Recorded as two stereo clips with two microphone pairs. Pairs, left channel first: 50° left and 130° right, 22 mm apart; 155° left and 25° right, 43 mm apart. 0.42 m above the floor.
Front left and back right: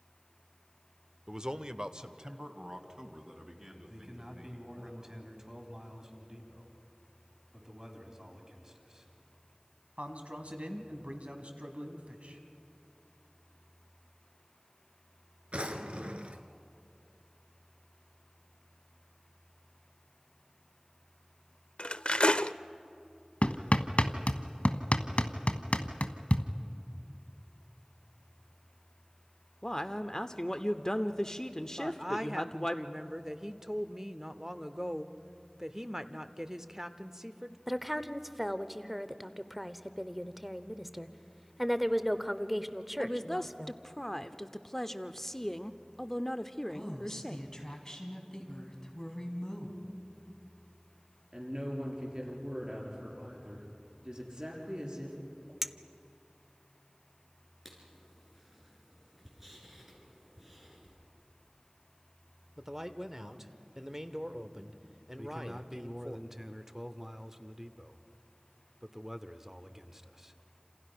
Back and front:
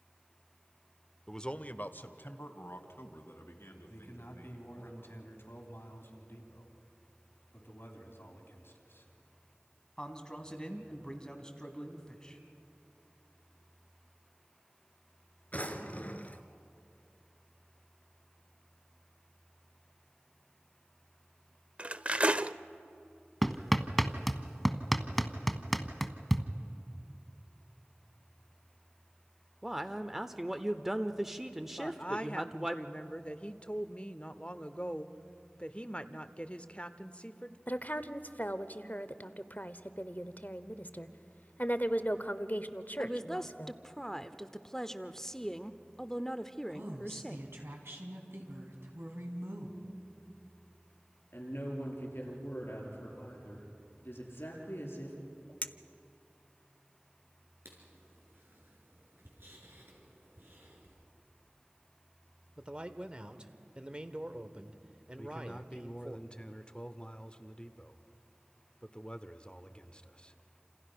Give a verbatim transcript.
It was only about September or October that I began to think. We cannot be more than ten or twelve miles from the depot, but the weather is all against us. Hans draws it in and brings out a struggling fish. Why, I'm asking what you've done with the sheet and shift. But I happen to remember that he told me not long ago that he might not get his captaincy for... But her countenance fell when she heard that Doctor Price had been a Unitarian minister, and that there was no congregational church in Rossville. Was thus deprived of the pleasure of seeing, although not of hearing, her say. The attraction of the earth were removed. And no one could get a word out of her either. It is exactly as if... But the light went out, and the main door opened, and we Ryan cannot be more than ten or twelve miles from the depot, but the weather is all against us.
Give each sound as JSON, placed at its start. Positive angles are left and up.
{"t": 1.3, "sound": "a man speaking", "azimuth_deg": -130, "distance_m": 0.8}
{"t": 3.9, "sound": "a man speaking", "azimuth_deg": 170, "distance_m": 3.5}
{"t": 10.0, "sound": "a man speaking", "azimuth_deg": -135, "distance_m": 2.5}
{"t": 15.5, "sound": "a drawer", "azimuth_deg": -155, "distance_m": 1.6}
{"t": 21.8, "sound": "cutlery clinking", "azimuth_deg": 30, "distance_m": 0.5}
{"t": 23.4, "sound": "hammering", "azimuth_deg": 65, "distance_m": 1.2}
{"t": 29.6, "sound": "a man speaking", "azimuth_deg": 50, "distance_m": 0.8}
{"t": 31.8, "sound": "a woman speaking", "azimuth_deg": 180, "distance_m": 0.9}
{"t": 37.7, "sound": "a woman speaking", "azimuth_deg": 150, "distance_m": 1.0}
{"t": 43.0, "sound": "a woman speaking", "azimuth_deg": 105, "distance_m": 0.8}
{"t": 46.7, "sound": "a woman speaking", "azimuth_deg": -20, "distance_m": 4.5}
{"t": 51.3, "sound": "a woman speaking", "azimuth_deg": -175, "distance_m": 6.5}
{"t": 55.6, "sound": "a clink", "azimuth_deg": 160, "distance_m": 0.6}
{"t": 57.6, "sound": "writing", "azimuth_deg": -50, "distance_m": 5.0}
{"t": 62.6, "sound": "a man speaking", "azimuth_deg": -75, "distance_m": 1.2}
{"t": 65.2, "sound": "a man speaking", "azimuth_deg": 180, "distance_m": 1.1}